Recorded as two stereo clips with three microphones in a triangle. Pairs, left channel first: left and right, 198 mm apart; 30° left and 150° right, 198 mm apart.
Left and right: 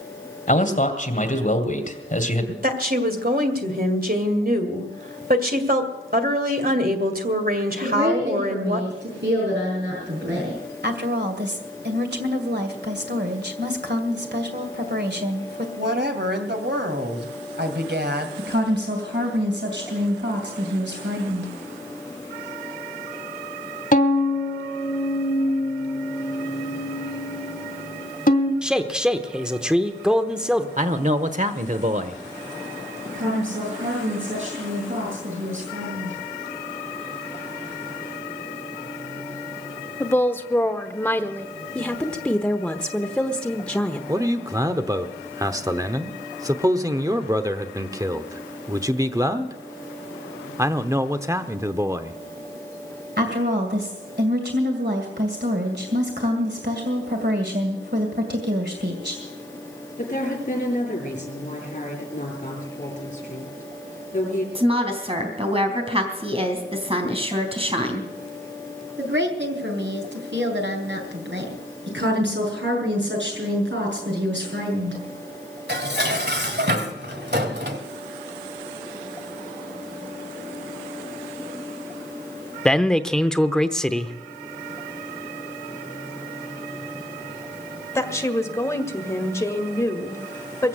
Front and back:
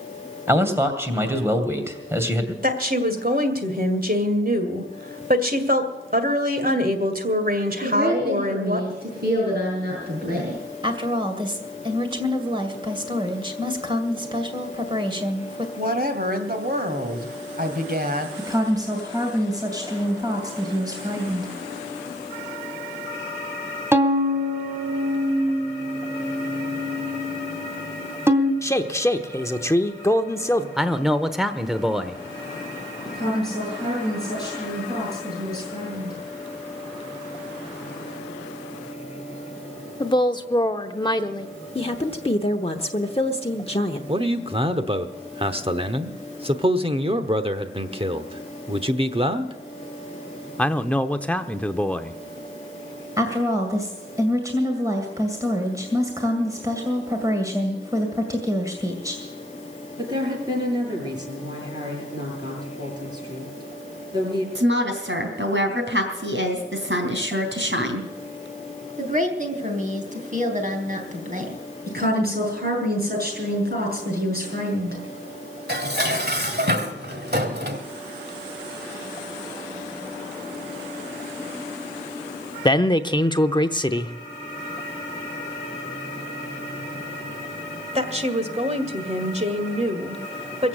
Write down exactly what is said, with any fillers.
Alice thought she might as well wait, as she had... That she was going to him, Jane knew, but she felt utterly unable to arrange it how or in what... to feel that I'm not to blame. After all, this enrichment of life by storage must come with special preparation for... Whatever in the world, I began. He caught himself harboring such dream thoughts that he was frightened. Shake, shake, hazel tree, gold and silver. I don't know what's happening to the boy. He caught himself harboring such dream thoughts that he was frightened. The bulls roared mightily. He happened to be there once when a Philistine giant... What are you glad about? Asked Helena. Supposing your brother had been killed, would you be glad? I don't know what's happening to the boy. After all, this enrichment of life by storage must come with special preparation for the particular speech. But there had been another reason why Harry had not gone to Bolton Street. Though he... It's modest, sir, but wherever Patsy is, the sun is sure to shine. The great thing for me is to feel that I'm not to blame. He caught himself harboring such strange thoughts that he was frightened. Then they came to a great city. That she was going to him, Jane knew,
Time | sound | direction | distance
0.5 | a man speaking | 135° left | 2.5 m
2.6 | a woman speaking | 120° right | 2 m
7.8 | a woman speaking | 115° right | 5 m
10.8 | a woman speaking | 90° right | 2.5 m
15.8 | a woman speaking | 115° right | 2 m
18.4 | a woman speaking | 80° right | 2.5 m
23.9 | a violin | 135° left | 2.5 m
28.6 | a man speaking | 10° right | 1.0 m
30.8 | a man speaking | 60° right | 1.0 m
33.0 | a woman speaking | 90° right | 8.5 m
40.0 | a woman speaking | 30° left | 0.8 m
41.8 | a woman speaking | 10° left | 1.0 m
44.1 | a man speaking | 140° right | 1.0 m
50.6 | a man speaking | 40° right | 0.7 m
53.2 | a woman speaking | 80° right | 2 m
60.0 | a woman speaking | 140° left | 7 m
64.5 | a woman speaking | 150° right | 3.5 m
69.0 | a woman speaking | 100° right | 3 m
71.9 | a woman speaking | 110° right | 7 m
75.7 | dishes clattering | 120° right | 1.5 m
82.7 | a man speaking | 10° left | 0.7 m
88.0 | a woman speaking | 165° left | 1.8 m